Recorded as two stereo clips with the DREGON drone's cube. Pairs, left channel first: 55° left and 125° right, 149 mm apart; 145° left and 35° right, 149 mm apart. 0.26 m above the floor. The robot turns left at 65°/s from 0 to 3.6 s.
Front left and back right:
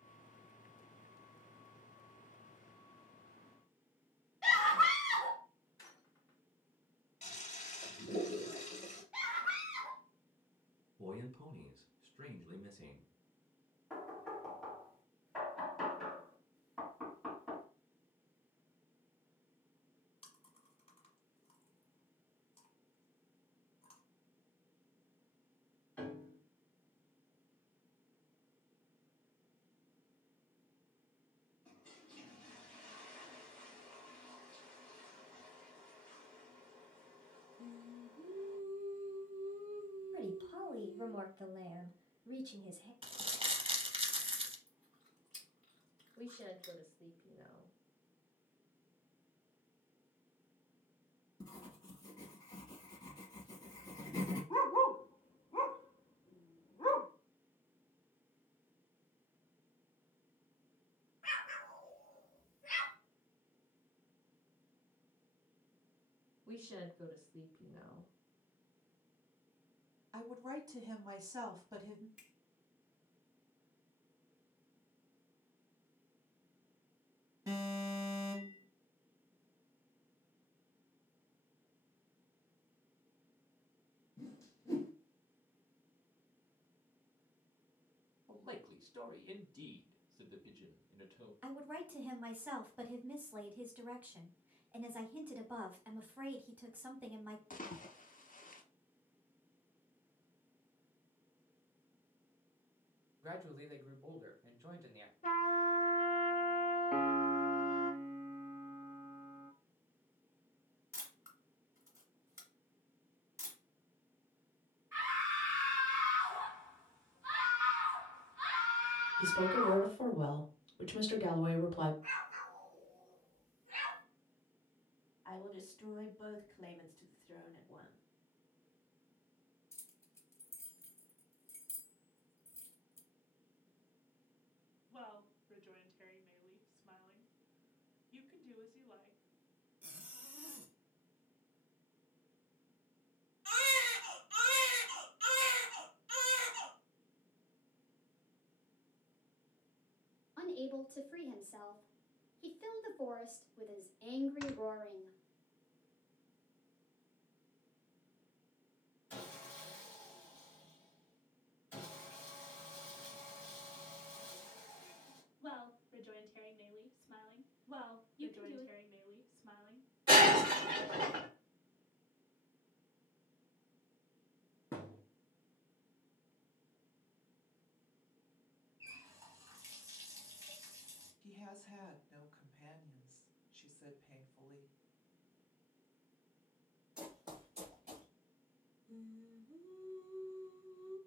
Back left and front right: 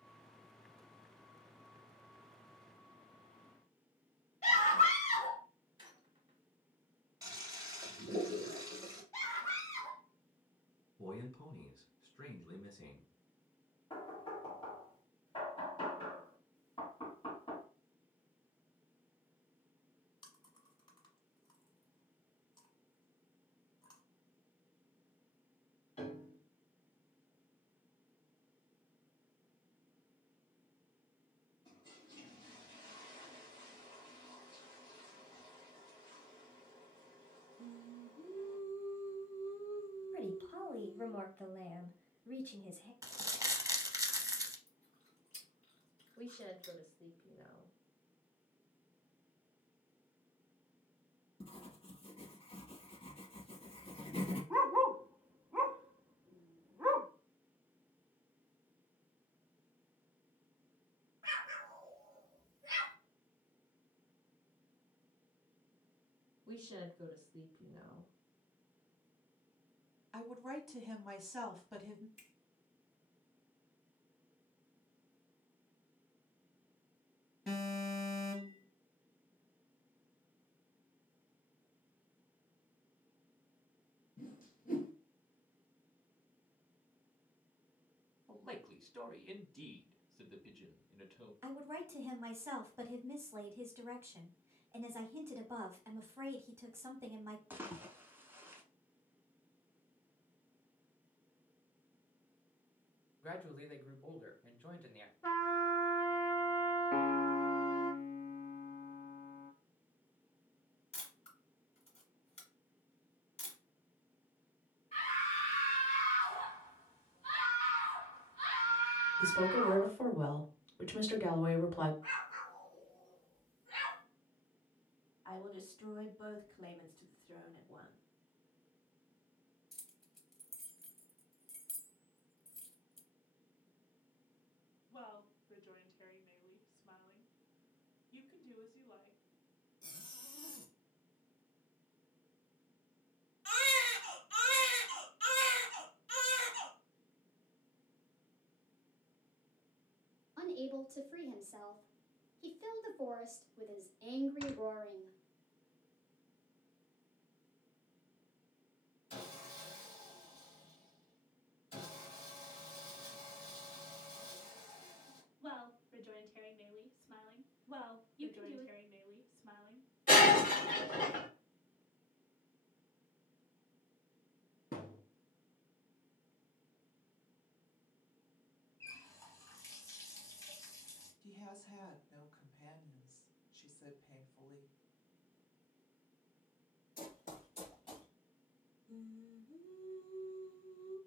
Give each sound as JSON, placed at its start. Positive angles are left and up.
{"t": 4.4, "sound": "a scream", "azimuth_deg": 145, "distance_m": 1.8}
{"t": 5.8, "sound": "a squeak", "azimuth_deg": 5, "distance_m": 1.0}
{"t": 7.2, "sound": "a toilet flushing", "azimuth_deg": 30, "distance_m": 0.8}
{"t": 9.1, "sound": "a scream", "azimuth_deg": 170, "distance_m": 1.0}
{"t": 11.0, "sound": "a man speaking", "azimuth_deg": -155, "distance_m": 1.9}
{"t": 13.9, "sound": "knocking", "azimuth_deg": 145, "distance_m": 1.2}
{"t": 20.2, "sound": "chewing", "azimuth_deg": 95, "distance_m": 1.0}
{"t": 26.0, "sound": "a piano", "azimuth_deg": 130, "distance_m": 1.2}
{"t": 31.6, "sound": "a toilet flushing", "azimuth_deg": 130, "distance_m": 1.1}
{"t": 37.6, "sound": "singing", "azimuth_deg": -150, "distance_m": 0.6}
{"t": 40.1, "sound": "a woman speaking", "azimuth_deg": -145, "distance_m": 1.0}
{"t": 43.0, "sound": "crumpling", "azimuth_deg": -95, "distance_m": 0.6}
{"t": 44.7, "sound": "chewing", "azimuth_deg": 140, "distance_m": 1.9}
{"t": 46.2, "sound": "a woman speaking", "azimuth_deg": -160, "distance_m": 1.0}
{"t": 51.4, "sound": "writing", "azimuth_deg": 110, "distance_m": 0.8}
{"t": 54.5, "sound": "a dog barking", "azimuth_deg": 35, "distance_m": 0.6}
{"t": 61.2, "sound": "an explosion", "azimuth_deg": 30, "distance_m": 0.8}
{"t": 66.5, "sound": "a woman speaking", "azimuth_deg": -60, "distance_m": 1.0}
{"t": 70.1, "sound": "a woman speaking", "azimuth_deg": -120, "distance_m": 1.0}
{"t": 72.2, "sound": "a finger snap", "azimuth_deg": 155, "distance_m": 1.4}
{"t": 77.5, "sound": "an alarm", "azimuth_deg": -135, "distance_m": 2.0}
{"t": 84.2, "sound": "a whoosh", "azimuth_deg": 125, "distance_m": 1.0}
{"t": 88.3, "sound": "a man speaking", "azimuth_deg": -130, "distance_m": 1.1}
{"t": 91.4, "sound": "a woman speaking", "azimuth_deg": -65, "distance_m": 1.0}
{"t": 97.5, "sound": "a splash", "azimuth_deg": 40, "distance_m": 0.6}
{"t": 103.2, "sound": "a man speaking", "azimuth_deg": -150, "distance_m": 1.0}
{"t": 105.2, "sound": "a trumpet", "azimuth_deg": 75, "distance_m": 1.1}
{"t": 106.9, "sound": "a piano", "azimuth_deg": 150, "distance_m": 0.9}
{"t": 110.9, "sound": "a camera shutter", "azimuth_deg": 170, "distance_m": 1.6}
{"t": 114.9, "sound": "a scream", "azimuth_deg": 170, "distance_m": 2.0}
{"t": 119.2, "sound": "a woman speaking", "azimuth_deg": 75, "distance_m": 1.4}
{"t": 122.0, "sound": "an explosion", "azimuth_deg": -160, "distance_m": 1.4}
{"t": 125.2, "sound": "a woman speaking", "azimuth_deg": 110, "distance_m": 1.6}
{"t": 129.7, "sound": "keys jangling", "azimuth_deg": 60, "distance_m": 0.6}
{"t": 134.9, "sound": "a woman speaking", "azimuth_deg": 155, "distance_m": 1.0}
{"t": 139.8, "sound": "a zipper", "azimuth_deg": 165, "distance_m": 0.5}
{"t": 143.4, "sound": "a baby crying", "azimuth_deg": -170, "distance_m": 1.7}
{"t": 150.4, "sound": "a woman speaking", "azimuth_deg": -5, "distance_m": 1.0}
{"t": 154.4, "sound": "snoring", "azimuth_deg": -40, "distance_m": 0.9}
{"t": 159.1, "sound": "sawing", "azimuth_deg": 130, "distance_m": 1.7}
{"t": 165.4, "sound": "a woman speaking", "azimuth_deg": 70, "distance_m": 1.5}
{"t": 167.7, "sound": "a woman speaking", "azimuth_deg": -85, "distance_m": 1.0}
{"t": 170.1, "sound": "breaking glass", "azimuth_deg": 175, "distance_m": 1.5}
{"t": 174.7, "sound": "a thud", "azimuth_deg": 130, "distance_m": 0.9}
{"t": 178.8, "sound": "a running tap", "azimuth_deg": -165, "distance_m": 0.7}
{"t": 181.2, "sound": "a woman speaking", "azimuth_deg": 130, "distance_m": 1.0}
{"t": 187.0, "sound": "running footsteps", "azimuth_deg": 150, "distance_m": 0.8}
{"t": 188.9, "sound": "singing", "azimuth_deg": 160, "distance_m": 2.0}